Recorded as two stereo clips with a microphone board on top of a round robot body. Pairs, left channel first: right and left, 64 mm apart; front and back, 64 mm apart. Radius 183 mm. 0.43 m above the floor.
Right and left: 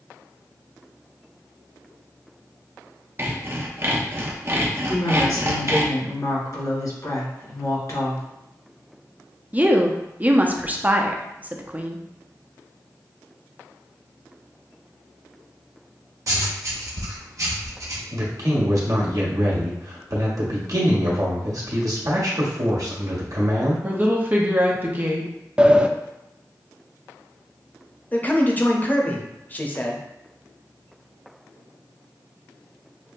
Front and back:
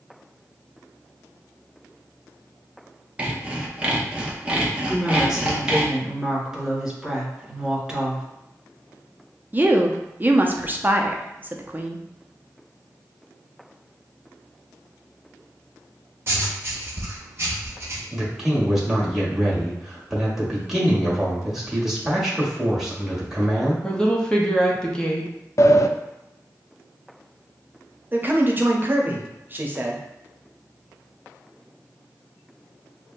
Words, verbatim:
He murmured an indignant remark below his breath, and walked off. "You, you must perspire," said the Queen. The King was not yet ready, but at the beginning of August he dispatched a force under the command of... Her little figure at the gate. "They're coming to join Kirby," she said.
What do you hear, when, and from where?
3.2 s sawing: 120° left, 1.1 m
4.9 s a woman speaking: 95° right, 2 m
9.5 s a woman speaking: 140° left, 0.8 m
16.3 s writing: 130° left, 0.9 m
18.1 s a man speaking: 95° left, 1.5 m
23.8 s a woman speaking: 65° left, 1.1 m
25.6 s a sliding door: 20° left, 0.5 m
28.1 s a man speaking: 140° right, 1.0 m